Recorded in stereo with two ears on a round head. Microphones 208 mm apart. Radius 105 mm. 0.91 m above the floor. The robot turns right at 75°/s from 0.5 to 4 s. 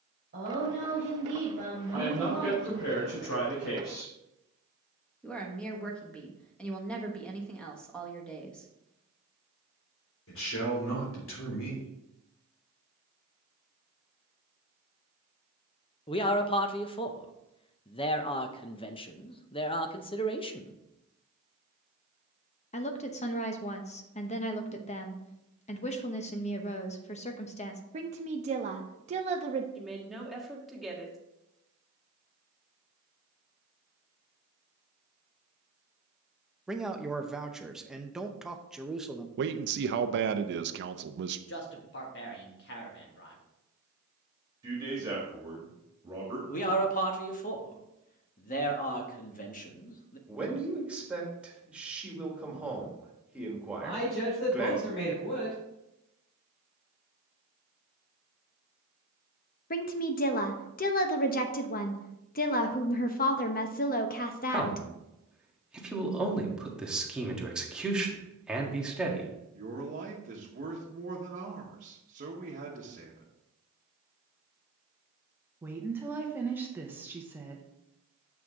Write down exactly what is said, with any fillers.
I am not yet prepared to try the case. It shall not deter me. We are a party of four. There are conventions, there are consideration. Wait and see how bad it is, Council Mister Just a barbarian caravan driver. Two days afterward, Robert. We are a party of four. There are conventions. When do you expect she will come home? He inquired. I judge that bones are made of wood. Bring to me Dilla, Dilla the rejected one, Dilla whom her father Mazzillo cast out. Come, if you will only put this scheme into execution, and be steady. Your life is worth more than ours, so we had to save it. Wait until I finish this, she said.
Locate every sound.
0.3 s a woman speaking: 135° right, 3.5 m; by 2.8 s 35° left, 3.5 m
1.9 s a woman speaking: 20° right, 3.5 m; by 4.1 s 135° left, 3.5 m
5.2 s a woman speaking: 5° left (ahead or behind), 1.2 m
10.3 s a man speaking: 70° left (ahead or behind), 3.5 m
16.1 s a man speaking: 25° left (ahead or behind), 0.6 m
22.7 s a woman speaking: 30° left (ahead or behind), 0.9 m
27.9 s a woman speaking: 30° right (ahead or behind), 0.7 m
29.8 s a woman speaking: centre (ahead or behind), 1.5 m
36.7 s a man speaking: 5° right (ahead or behind), 0.7 m
39.4 s a man speaking: 55° right (ahead or behind), 0.5 m
41.5 s a man speaking: 50° left (ahead or behind), 1.6 m
44.6 s a man speaking: 15° right (ahead or behind), 1.5 m
46.5 s a man speaking: 40° left (ahead or behind), 1.3 m
50.3 s a man speaking: 5° right (ahead or behind), 1.7 m
53.8 s a man speaking: 55° left (ahead or behind), 2.5 m
59.7 s a woman speaking: 40° left (ahead or behind), 0.9 m
64.5 s a man speaking: 5° right (ahead or behind), 1.6 m
69.5 s a man speaking: 35° right (ahead or behind), 1.1 m
75.6 s a woman speaking: 10° right (ahead or behind), 0.9 m